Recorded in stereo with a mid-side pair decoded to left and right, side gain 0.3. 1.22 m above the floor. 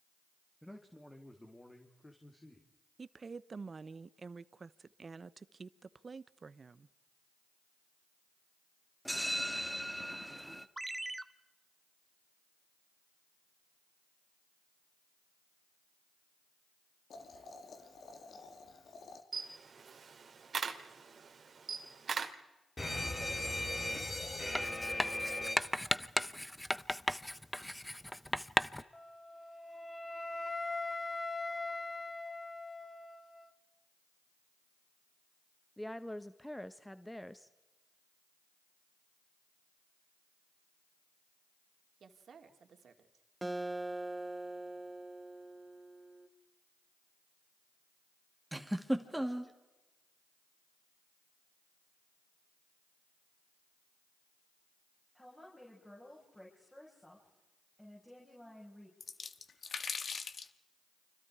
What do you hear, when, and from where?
0.6 s a man speaking: straight ahead, 2 m; by 2.7 s 25° left, 3.5 m
3.0 s a woman speaking: 50° right, 0.9 m
9.1 s a bell: straight ahead, 1.5 m
10.8 s a ringtone: 20° right, 1.1 m
17.1 s boiling: 70° left, 3 m
19.3 s a camera shutter: 60° right, 2 m
22.8 s a fire alarm: 30° left, 6 m
24.6 s writing: 5° left, 0.7 m
28.9 s a flute: 15° left, 1.5 m
35.8 s a woman speaking: 5° left, 0.9 m
42.0 s a woman speaking: 70° right, 2.5 m
43.4 s a guitar: 15° right, 1.5 m
48.5 s a giggle: 10° right, 2 m
55.1 s a woman speaking: 10° left, 6 m
59.0 s a splash: 55° left, 1.3 m